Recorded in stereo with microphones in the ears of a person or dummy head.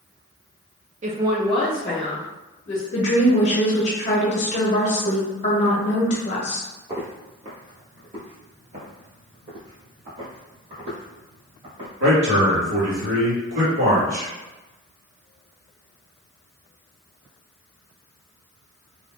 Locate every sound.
1.0 s a woman speaking: 35° right (ahead or behind), 0.6 m; by 2.8 s 30° left (ahead or behind), 1.8 m
2.9 s a woman speaking: 40° left (ahead or behind), 0.8 m
6.9 s footsteps: 15° right (ahead or behind), 1.7 m; by 11.9 s 35° right (ahead or behind), 2.5 m
12.0 s a man speaking: 70° right (ahead or behind), 1.5 m